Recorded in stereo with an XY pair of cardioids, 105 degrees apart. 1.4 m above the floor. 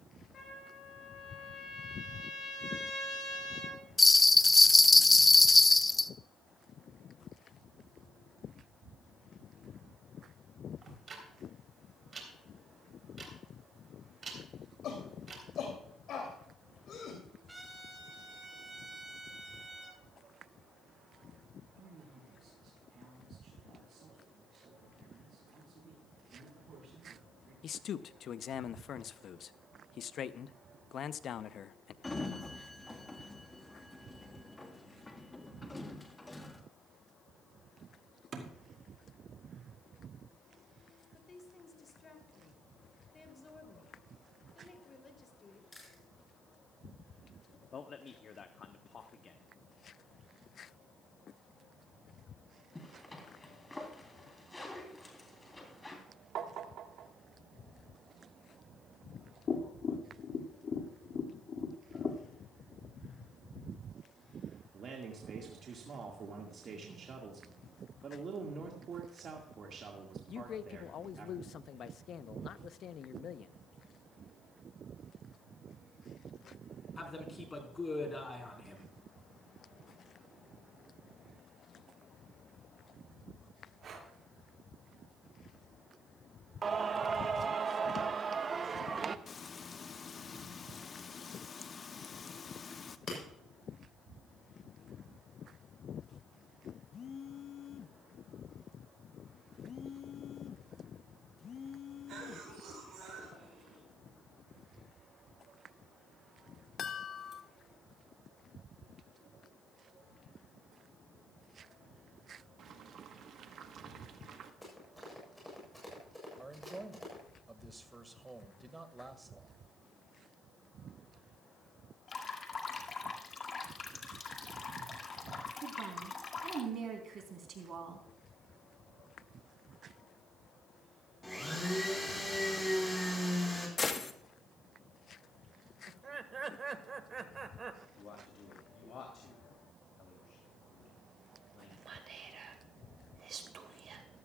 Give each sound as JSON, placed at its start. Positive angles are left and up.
{"t": 0.3, "sound": "a trumpet", "azimuth_deg": 45, "distance_m": 7.0}
{"t": 4.0, "sound": "a bell", "azimuth_deg": 20, "distance_m": 0.6}
{"t": 10.8, "sound": "ticking", "azimuth_deg": -40, "distance_m": 3.5}
{"t": 14.8, "sound": "a shout", "azimuth_deg": 65, "distance_m": 3.0}
{"t": 17.5, "sound": "a trumpet", "azimuth_deg": -10, "distance_m": 3.5}
{"t": 21.8, "sound": "a man speaking", "azimuth_deg": -45, "distance_m": 4.5}
{"t": 27.6, "sound": "a man speaking", "azimuth_deg": 60, "distance_m": 0.6}
{"t": 32.0, "sound": "a sliding door", "azimuth_deg": 15, "distance_m": 1.6}
{"t": 38.3, "sound": "a thud", "azimuth_deg": -50, "distance_m": 2.0}
{"t": 41.1, "sound": "a woman speaking", "azimuth_deg": 30, "distance_m": 3.0}
{"t": 45.7, "sound": "chewing", "azimuth_deg": 10, "distance_m": 6.0}
{"t": 47.7, "sound": "a man speaking", "azimuth_deg": 45, "distance_m": 0.8}
{"t": 52.8, "sound": "a zipper", "azimuth_deg": 15, "distance_m": 3.5}
{"t": 56.4, "sound": "tapping", "azimuth_deg": -70, "distance_m": 1.1}
{"t": 59.5, "sound": "tapping", "azimuth_deg": 45, "distance_m": 2.0}
{"t": 64.7, "sound": "a man speaking", "azimuth_deg": -50, "distance_m": 1.9}
{"t": 70.3, "sound": "a man speaking", "azimuth_deg": 60, "distance_m": 0.7}
{"t": 77.0, "sound": "a man speaking", "azimuth_deg": 20, "distance_m": 4.5}
{"t": 83.8, "sound": "breathing", "azimuth_deg": -55, "distance_m": 2.5}
{"t": 86.6, "sound": "singing", "azimuth_deg": -40, "distance_m": 0.7}
{"t": 89.3, "sound": "frying", "azimuth_deg": 40, "distance_m": 0.7}
{"t": 93.1, "sound": "breaking glass", "azimuth_deg": 35, "distance_m": 6.0}
{"t": 96.9, "sound": "a phone buzzing", "azimuth_deg": 55, "distance_m": 0.8}
{"t": 102.1, "sound": "a cough", "azimuth_deg": -60, "distance_m": 5.0}
{"t": 106.8, "sound": "a chime", "azimuth_deg": 55, "distance_m": 1.2}
{"t": 112.6, "sound": "boiling", "azimuth_deg": -65, "distance_m": 1.2}
{"t": 114.6, "sound": "running footsteps", "azimuth_deg": 5, "distance_m": 7.5}
{"t": 116.4, "sound": "a man speaking", "azimuth_deg": -20, "distance_m": 1.9}
{"t": 122.1, "sound": "dripping", "azimuth_deg": 40, "distance_m": 2.0}
{"t": 125.6, "sound": "a woman speaking", "azimuth_deg": -50, "distance_m": 4.0}
{"t": 131.2, "sound": "a blender", "azimuth_deg": 5, "distance_m": 4.0}
{"t": 133.8, "sound": "a gunshot", "azimuth_deg": 30, "distance_m": 1.3}
{"t": 135.9, "sound": "laughter", "azimuth_deg": -40, "distance_m": 1.7}
{"t": 137.9, "sound": "a man speaking", "azimuth_deg": 55, "distance_m": 3.0}
{"t": 141.8, "sound": "whispering", "azimuth_deg": -50, "distance_m": 2.5}